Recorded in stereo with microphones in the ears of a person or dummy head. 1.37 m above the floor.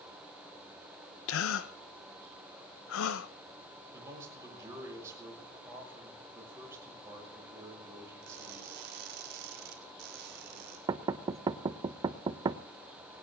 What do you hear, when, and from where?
1.3 s a gasp: 70° left (ahead or behind), 1.0 m
3.9 s a man speaking: 15° right (ahead or behind), 6 m
8.2 s crushing: 60° right (ahead or behind), 1.9 m
10.9 s knocking: 25° right (ahead or behind), 0.5 m